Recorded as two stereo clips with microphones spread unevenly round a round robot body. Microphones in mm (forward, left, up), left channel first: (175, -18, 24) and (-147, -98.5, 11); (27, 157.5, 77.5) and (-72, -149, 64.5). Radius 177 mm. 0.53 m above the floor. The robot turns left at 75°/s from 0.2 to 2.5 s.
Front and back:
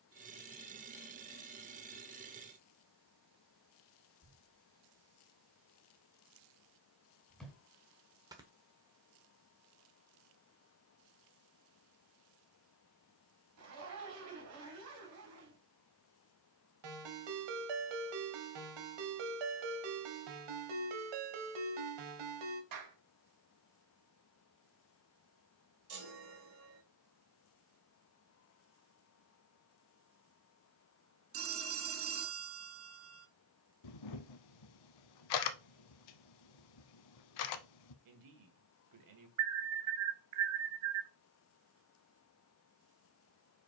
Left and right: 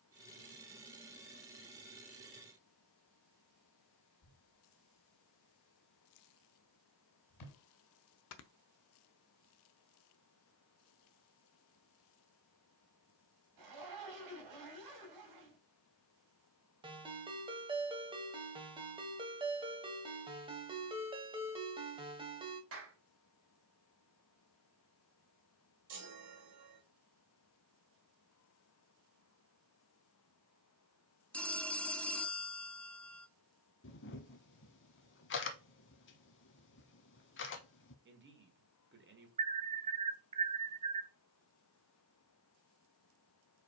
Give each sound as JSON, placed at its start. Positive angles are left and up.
{"t": 4.2, "sound": "a thud", "azimuth_deg": 100, "distance_m": 1.6}
{"t": 8.3, "sound": "snoring", "azimuth_deg": 115, "distance_m": 0.8}
{"t": 13.6, "sound": "a zipper", "azimuth_deg": -125, "distance_m": 3.5}
{"t": 16.8, "sound": "a ringtone", "azimuth_deg": 175, "distance_m": 1.4}
{"t": 22.7, "sound": "a clap", "azimuth_deg": -150, "distance_m": 2.5}
{"t": 25.9, "sound": "a chime", "azimuth_deg": -125, "distance_m": 3.0}
{"t": 31.3, "sound": "a phone ringing", "azimuth_deg": 160, "distance_m": 0.8}
{"t": 33.8, "sound": "a camera shutter", "azimuth_deg": 15, "distance_m": 0.9}
{"t": 38.0, "sound": "a man speaking", "azimuth_deg": -160, "distance_m": 2.0}
{"t": 39.4, "sound": "an alarm", "azimuth_deg": -170, "distance_m": 0.7}